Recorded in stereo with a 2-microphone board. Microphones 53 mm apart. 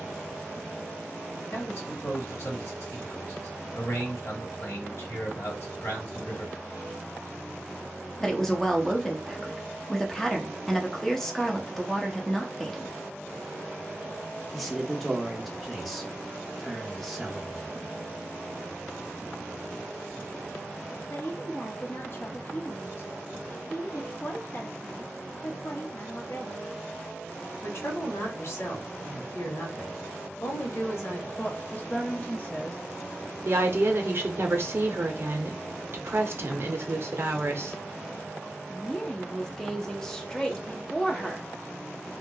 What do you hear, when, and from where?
1.5 s a man speaking: 60° left (ahead or behind), 1.4 m
8.2 s a woman speaking: 10° left (ahead or behind), 0.6 m
14.5 s a man speaking: 5° left (ahead or behind), 0.8 m
21.1 s a woman speaking: 45° left (ahead or behind), 0.8 m
27.6 s a woman speaking: 60° left (ahead or behind), 0.9 m
31.4 s a woman speaking: 35° left (ahead or behind), 1.1 m
33.5 s a woman speaking: 50° right (ahead or behind), 0.6 m
38.7 s a woman speaking: 15° left (ahead or behind), 0.7 m